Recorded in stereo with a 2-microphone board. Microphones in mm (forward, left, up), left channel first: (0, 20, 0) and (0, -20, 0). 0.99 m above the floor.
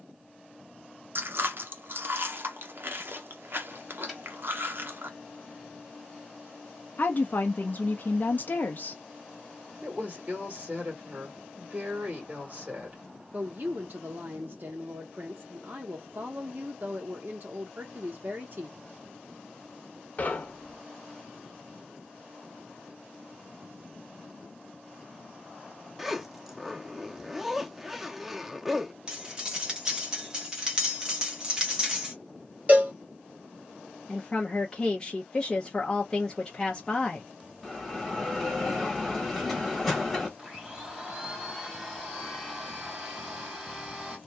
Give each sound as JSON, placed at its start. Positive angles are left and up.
{"t": 1.1, "sound": "chewing", "side_deg": -60, "distance_m": 0.6}
{"t": 4.1, "sound": "a snare drum", "side_deg": 0, "distance_m": 1.4}
{"t": 7.0, "sound": "a woman speaking", "side_deg": 45, "distance_m": 0.7}
{"t": 9.8, "sound": "a woman speaking", "side_deg": -35, "distance_m": 1.5}
{"t": 13.3, "sound": "a woman speaking", "side_deg": -55, "distance_m": 0.5}
{"t": 20.2, "sound": "knocking", "side_deg": 40, "distance_m": 0.8}
{"t": 26.0, "sound": "a zipper", "side_deg": -5, "distance_m": 0.5}
{"t": 29.1, "sound": "cutlery clinking", "side_deg": -20, "distance_m": 0.9}
{"t": 32.7, "sound": "a cowbell", "side_deg": -40, "distance_m": 1.0}
{"t": 34.1, "sound": "a woman speaking", "side_deg": 15, "distance_m": 0.7}
{"t": 37.6, "sound": "a bell", "side_deg": -5, "distance_m": 1.8}
{"t": 40.4, "sound": "a blender", "side_deg": -20, "distance_m": 1.6}